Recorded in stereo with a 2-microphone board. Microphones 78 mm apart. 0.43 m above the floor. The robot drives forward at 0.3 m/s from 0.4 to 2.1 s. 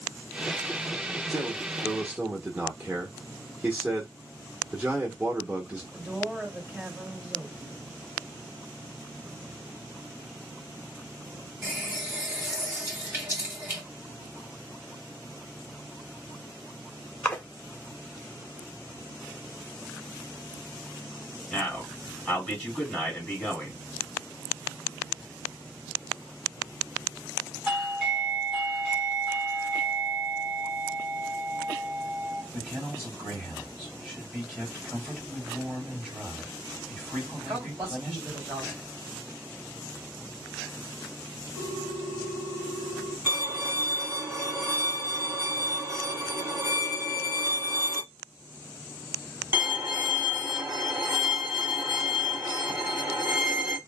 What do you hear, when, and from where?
1.3 s a man speaking: 25° right (ahead or behind), 0.7 m; by 5.8 s 20° right (ahead or behind), 0.8 m
5.9 s a woman speaking: 30° right (ahead or behind), 1.6 m
11.6 s a running tap: 35° right (ahead or behind), 1.4 m
17.2 s a splash: 15° left (ahead or behind), 1.2 m
21.5 s a man speaking: 5° left (ahead or behind), 1.7 m
27.7 s a doorbell: 5° right (ahead or behind), 1.6 m
32.5 s a man speaking: 5° right (ahead or behind), 2 m
37.5 s a man speaking: 20° right (ahead or behind), 1.9 m
41.6 s a ringtone: 20° right (ahead or behind), 1.3 m
43.3 s a violin: 30° right (ahead or behind), 1.1 m
49.5 s a violin: 25° right (ahead or behind), 1.4 m